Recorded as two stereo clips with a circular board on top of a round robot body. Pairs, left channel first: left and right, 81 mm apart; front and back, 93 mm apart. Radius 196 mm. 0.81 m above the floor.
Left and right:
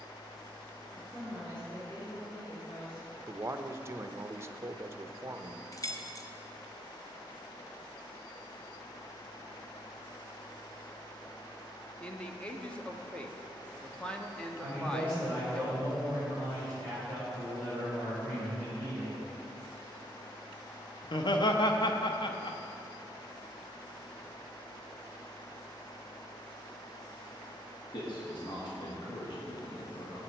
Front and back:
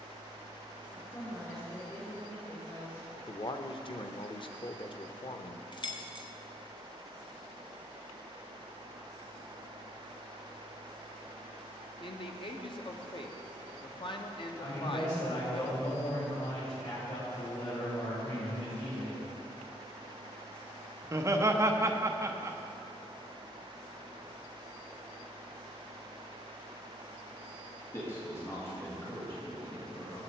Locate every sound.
0.9 s a woman speaking: 60° left, 4 m
3.2 s a man speaking: 30° right, 0.8 m
5.7 s keys jangling: 40° left, 0.9 m
12.0 s a man speaking: 15° left, 1.3 m
14.6 s a man speaking: 25° left, 4.5 m
21.0 s laughter: 120° left, 0.9 m
27.9 s a man speaking: 60° left, 2.5 m